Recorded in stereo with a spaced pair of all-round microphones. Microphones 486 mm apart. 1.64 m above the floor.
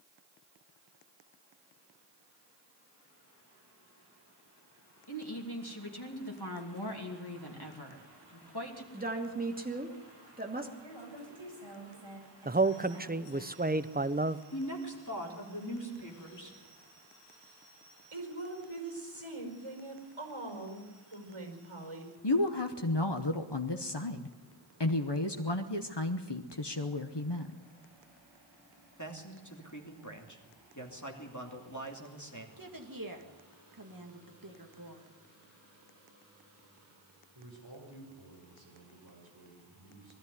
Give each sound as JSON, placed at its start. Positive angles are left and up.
{"t": 5.1, "sound": "a woman speaking", "side_deg": 50, "distance_m": 3.0}
{"t": 8.9, "sound": "a woman speaking", "side_deg": -20, "distance_m": 2.5}
{"t": 10.8, "sound": "a woman speaking", "side_deg": -60, "distance_m": 9.5}
{"t": 12.4, "sound": "a man speaking", "side_deg": -20, "distance_m": 0.8}
{"t": 14.5, "sound": "a woman speaking", "side_deg": 35, "distance_m": 4.0}
{"t": 18.1, "sound": "a woman speaking", "side_deg": -85, "distance_m": 5.0}
{"t": 22.2, "sound": "a woman speaking", "side_deg": 55, "distance_m": 1.0}
{"t": 29.0, "sound": "a man speaking", "side_deg": 35, "distance_m": 2.5}
{"t": 32.6, "sound": "a woman speaking", "side_deg": -45, "distance_m": 2.5}
{"t": 37.4, "sound": "a man speaking", "side_deg": -45, "distance_m": 6.5}